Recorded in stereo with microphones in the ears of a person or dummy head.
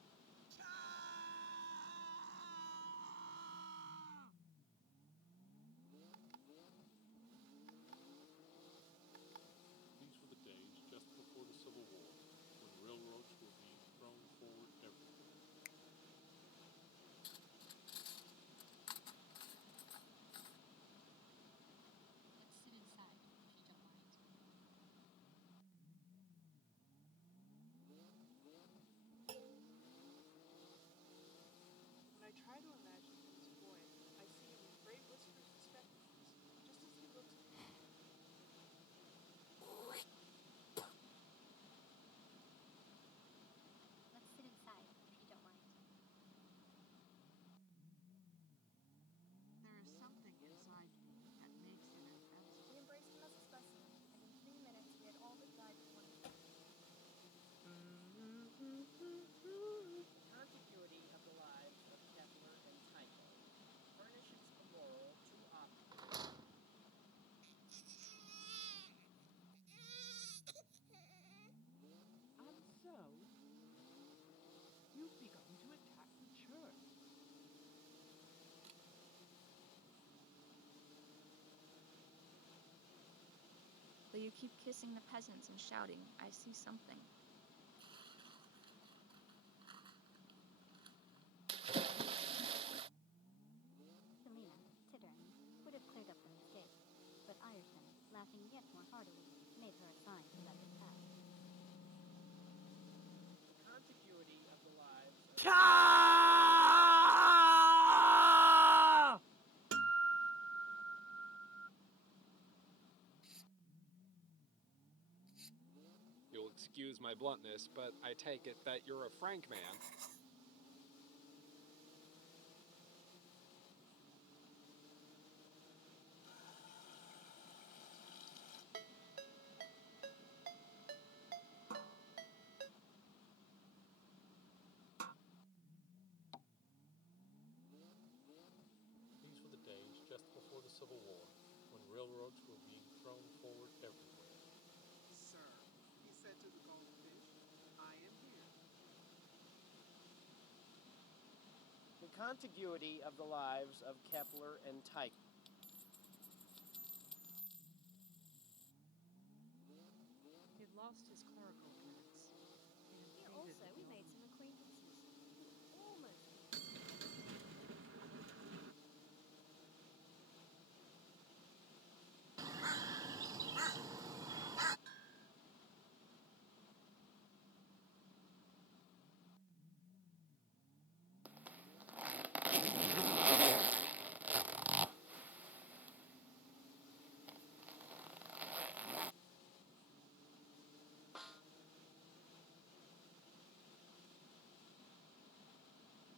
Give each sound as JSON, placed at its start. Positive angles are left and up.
{"t": 0.5, "sound": "a scream", "side_deg": -70}
{"t": 6.1, "sound": "an alarm clock", "side_deg": -65}
{"t": 10.0, "sound": "a man speaking", "side_deg": 40}
{"t": 15.7, "sound": "a finger snap", "side_deg": 60}
{"t": 17.2, "sound": "cutlery clinking", "side_deg": 30}
{"t": 22.4, "sound": "a woman speaking", "side_deg": -30}
{"t": 29.3, "sound": "a clunk", "side_deg": -40}
{"t": 32.1, "sound": "a woman speaking", "side_deg": -5}
{"t": 37.5, "sound": "a whoosh", "side_deg": 5}
{"t": 39.6, "sound": "throat clearing", "side_deg": 30}
{"t": 44.1, "sound": "a woman speaking", "side_deg": 10}
{"t": 49.6, "sound": "a woman speaking", "side_deg": -85}
{"t": 52.7, "sound": "a woman speaking", "side_deg": -15}
{"t": 56.2, "sound": "a door slam", "side_deg": 75}
{"t": 57.6, "sound": "singing", "side_deg": 5}
{"t": 60.1, "sound": "a man speaking", "side_deg": -55}
{"t": 65.9, "sound": "a rattle", "side_deg": -25}
{"t": 67.4, "sound": "a baby crying", "side_deg": -40}
{"t": 72.4, "sound": "a woman speaking", "side_deg": 5}
{"t": 78.6, "sound": "a camera shutter", "side_deg": -40}
{"t": 84.1, "sound": "a woman speaking", "side_deg": -70}
{"t": 87.8, "sound": "tearing paper", "side_deg": -30}
{"t": 91.5, "sound": "a splash", "side_deg": -35}
{"t": 94.2, "sound": "a woman speaking", "side_deg": 30}
{"t": 100.3, "sound": "typing on a keyboard", "side_deg": 65}
{"t": 103.5, "sound": "a man speaking", "side_deg": -70}
{"t": 105.4, "sound": "a scream", "side_deg": -15}
{"t": 109.7, "sound": "a guitar", "side_deg": -85}
{"t": 113.2, "sound": "tearing paper", "side_deg": -5}
{"t": 116.3, "sound": "a man speaking", "side_deg": -40}
{"t": 119.5, "sound": "writing", "side_deg": -75}
{"t": 126.2, "sound": "a running tap", "side_deg": 55}
{"t": 128.7, "sound": "a ringtone", "side_deg": -60}
{"t": 131.7, "sound": "a cupboard door", "side_deg": -65}
{"t": 136.3, "sound": "tapping", "side_deg": 20}
{"t": 139.2, "sound": "a man speaking", "side_deg": 30}
{"t": 145.1, "sound": "a woman speaking", "side_deg": -90}
{"t": 152.0, "sound": "a man speaking", "side_deg": 25}
{"t": 154.1, "sound": "a dropped coin", "side_deg": 5}
{"t": 160.6, "sound": "a woman speaking", "side_deg": -55}
{"t": 163.2, "sound": "a woman speaking", "side_deg": 40}
{"t": 166.5, "sound": "a bell", "side_deg": -85}
{"t": 172.4, "sound": "a bird", "side_deg": -20}
{"t": 174.9, "sound": "a bell", "side_deg": -60}
{"t": 181.2, "sound": "a zipper", "side_deg": -10}
{"t": 191.2, "sound": "a snare drum", "side_deg": -5}